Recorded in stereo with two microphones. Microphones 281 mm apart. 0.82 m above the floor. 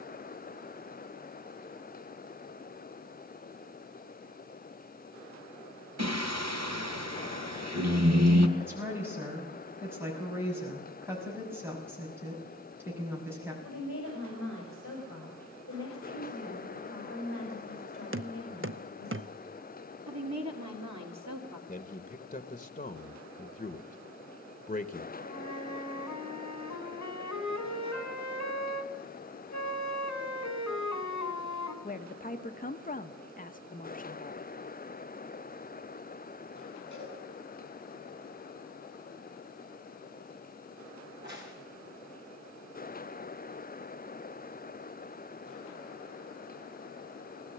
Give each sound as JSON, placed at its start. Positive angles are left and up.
{"t": 6.0, "sound": "singing", "side_deg": -65, "distance_m": 1.9}
{"t": 8.6, "sound": "a woman speaking", "side_deg": -10, "distance_m": 7.0}
{"t": 13.6, "sound": "a woman speaking", "side_deg": 50, "distance_m": 5.5}
{"t": 18.1, "sound": "knocking", "side_deg": -45, "distance_m": 0.7}
{"t": 20.1, "sound": "a woman speaking", "side_deg": -65, "distance_m": 2.5}
{"t": 21.7, "sound": "a man speaking", "side_deg": 25, "distance_m": 1.0}
{"t": 25.2, "sound": "a flute", "side_deg": 70, "distance_m": 2.5}
{"t": 31.8, "sound": "a woman speaking", "side_deg": 30, "distance_m": 1.0}
{"t": 36.9, "sound": "a cowbell", "side_deg": 40, "distance_m": 10.0}
{"t": 41.1, "sound": "a crack", "side_deg": -35, "distance_m": 7.5}